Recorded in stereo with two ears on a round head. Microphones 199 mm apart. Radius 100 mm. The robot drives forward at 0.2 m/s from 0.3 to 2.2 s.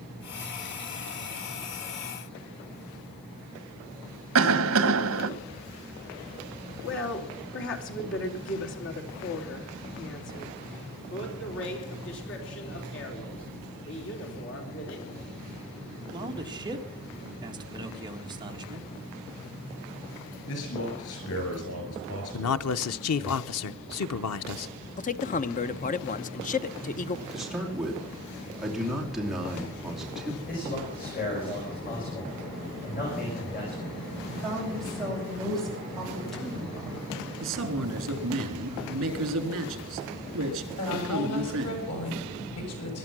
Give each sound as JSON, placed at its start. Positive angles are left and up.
{"t": 4.3, "sound": "a cough", "side_deg": -65, "distance_m": 1.5}
{"t": 6.8, "sound": "a woman speaking", "side_deg": 60, "distance_m": 2.5}
{"t": 11.1, "sound": "a man speaking", "side_deg": 60, "distance_m": 4.0}
{"t": 16.1, "sound": "a man speaking", "side_deg": -20, "distance_m": 1.8}
{"t": 20.5, "sound": "a man speaking", "side_deg": 70, "distance_m": 7.5}
{"t": 22.3, "sound": "a man speaking", "side_deg": 70, "distance_m": 0.6}
{"t": 25.0, "sound": "a man speaking", "side_deg": 35, "distance_m": 0.7}
{"t": 27.3, "sound": "a man speaking", "side_deg": 0, "distance_m": 2.5}
{"t": 30.5, "sound": "a man speaking", "side_deg": 45, "distance_m": 5.5}
{"t": 34.2, "sound": "a woman speaking", "side_deg": 0, "distance_m": 8.0}
{"t": 37.4, "sound": "a man speaking", "side_deg": -65, "distance_m": 3.5}
{"t": 40.8, "sound": "a woman speaking", "side_deg": 80, "distance_m": 6.5}